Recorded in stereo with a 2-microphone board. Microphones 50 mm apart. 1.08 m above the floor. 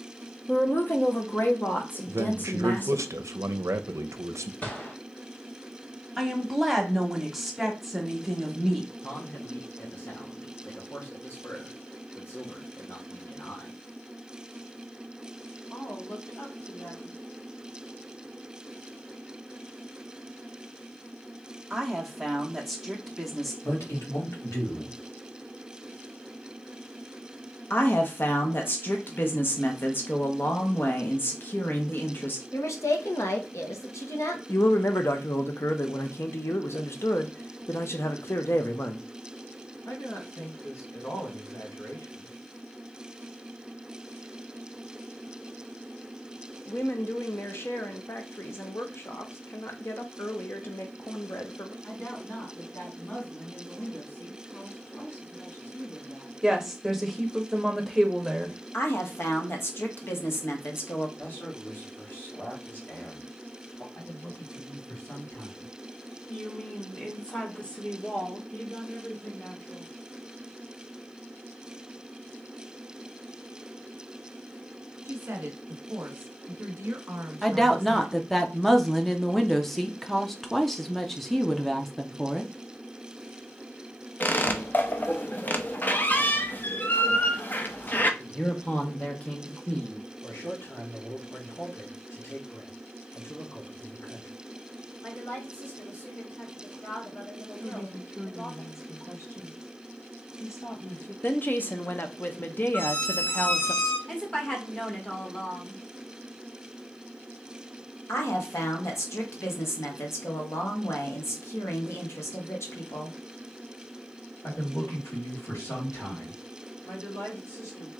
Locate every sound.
0.5 s a woman speaking: 40° left (ahead or behind), 0.9 m
2.1 s a man speaking: 75° right (ahead or behind), 0.5 m
4.6 s a gunshot: 30° left (ahead or behind), 1.4 m
6.2 s a woman speaking: 5° right (ahead or behind), 1.1 m
9.0 s a man speaking: 50° left (ahead or behind), 1.0 m
15.7 s a woman speaking: 60° left (ahead or behind), 1.8 m
21.7 s a woman speaking: centre (ahead or behind), 0.8 m
23.6 s a man speaking: 75° left (ahead or behind), 2 m
27.7 s a woman speaking: 45° left (ahead or behind), 0.7 m
32.5 s a woman speaking: 75° left (ahead or behind), 0.9 m
34.5 s a man speaking: 60° left (ahead or behind), 0.7 m
39.9 s a man speaking: 75° left (ahead or behind), 1.5 m
46.6 s a woman speaking: 55° left (ahead or behind), 0.8 m
51.8 s a woman speaking: 50° left (ahead or behind), 2.5 m
56.4 s a woman speaking: 5° right (ahead or behind), 0.9 m
58.7 s a woman speaking: 50° left (ahead or behind), 1.0 m
61.2 s a man speaking: 40° left (ahead or behind), 1.9 m
64.0 s a man speaking: 65° left (ahead or behind), 2.5 m
66.3 s a woman speaking: 20° left (ahead or behind), 1.1 m
68.5 s a woman speaking: 30° left (ahead or behind), 1.7 m
75.0 s a woman speaking: 50° right (ahead or behind), 1.1 m
77.4 s a woman speaking: 5° left (ahead or behind), 0.5 m
84.2 s a squeak: 40° left (ahead or behind), 0.5 m
88.2 s a man speaking: 25° left (ahead or behind), 0.7 m
90.2 s a man speaking: 60° left (ahead or behind), 1.6 m
95.0 s a woman speaking: 75° left (ahead or behind), 2 m
97.6 s a woman speaking: 75° left (ahead or behind), 1.3 m
101.2 s a woman speaking: 40° left (ahead or behind), 0.6 m
102.7 s a squeak: 45° left (ahead or behind), 1.0 m
104.1 s a woman speaking: 25° left (ahead or behind), 1.6 m
108.1 s a woman speaking: 65° left (ahead or behind), 1.3 m
114.4 s a man speaking: 75° left (ahead or behind), 2.5 m
116.8 s a woman speaking: 75° left (ahead or behind), 1.9 m